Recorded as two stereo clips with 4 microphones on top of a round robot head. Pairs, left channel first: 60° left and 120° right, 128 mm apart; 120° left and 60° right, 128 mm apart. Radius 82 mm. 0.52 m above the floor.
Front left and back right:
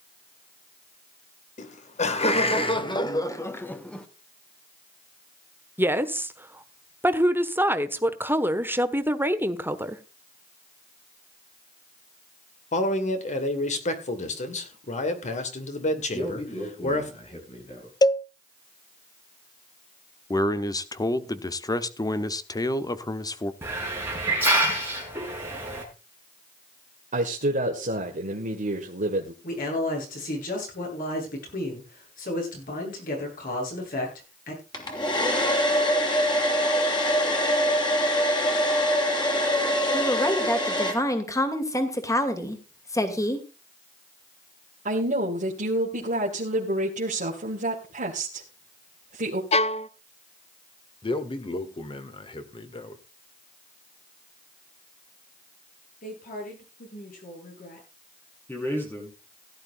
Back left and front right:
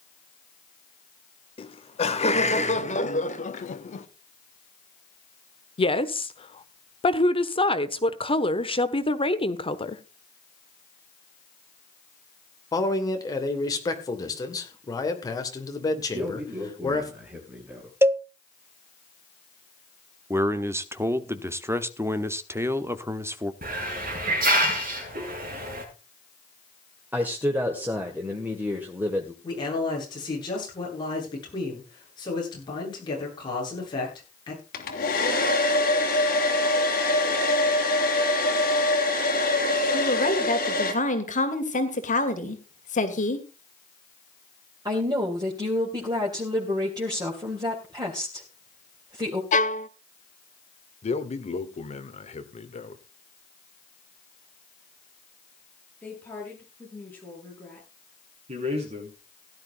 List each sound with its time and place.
1.6 s laughter: 75° left, 1.8 m; by 4.1 s 140° left, 1.5 m
5.8 s a woman speaking: 165° left, 1.4 m
12.7 s a man speaking: 65° left, 2.5 m
16.1 s a man speaking: 20° left, 7 m
18.0 s a cowbell: 10° left, 0.7 m
20.3 s a man speaking: 5° left, 1.2 m
23.6 s a hiss: 50° right, 4.5 m
27.1 s a man speaking: 135° right, 1.8 m
29.4 s a man speaking: 65° left, 10 m
34.7 s a hair dryer: 115° left, 3 m
39.9 s a woman speaking: 120° left, 2.5 m
44.9 s a woman speaking: 115° right, 2.5 m
49.5 s a violin: 95° left, 0.6 m
51.0 s a man speaking: 100° left, 2 m
56.0 s a woman speaking: 45° left, 9.5 m
58.5 s a man speaking: 15° right, 7 m